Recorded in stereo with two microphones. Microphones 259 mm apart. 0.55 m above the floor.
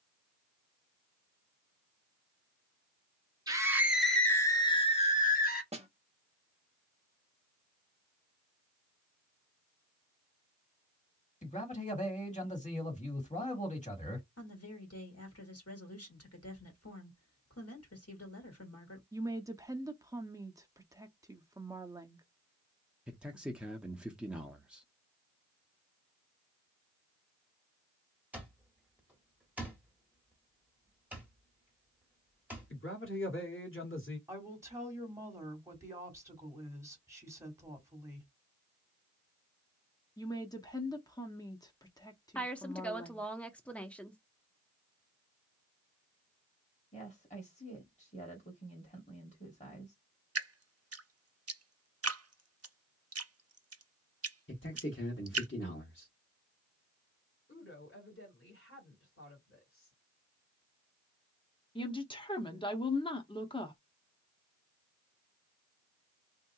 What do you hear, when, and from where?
3.5 s a scream: 15° right (ahead or behind), 1.1 m; by 5.6 s 35° left (ahead or behind), 1.3 m
5.7 s a snare drum: 25° right (ahead or behind), 0.8 m
11.4 s a man speaking: 30° left (ahead or behind), 1.8 m
14.4 s a woman speaking: 65° left (ahead or behind), 1.5 m
19.1 s a woman speaking: 15° right (ahead or behind), 0.6 m
23.1 s a man speaking: 5° right (ahead or behind), 0.6 m
28.3 s an alarm clock: 5° right (ahead or behind), 1.2 m
32.7 s a man speaking: 50° left (ahead or behind), 2 m
34.3 s a woman speaking: 10° right (ahead or behind), 1.8 m
40.2 s a woman speaking: 15° left (ahead or behind), 0.7 m
42.4 s a woman speaking: 5° left (ahead or behind), 0.7 m
46.9 s a woman speaking: 25° left (ahead or behind), 1.2 m
50.4 s dripping: 65° right (ahead or behind), 0.6 m
54.5 s a man speaking: 50° left (ahead or behind), 1.2 m
57.5 s a woman speaking: 55° left (ahead or behind), 1.7 m
61.8 s a woman speaking: 20° left (ahead or behind), 0.7 m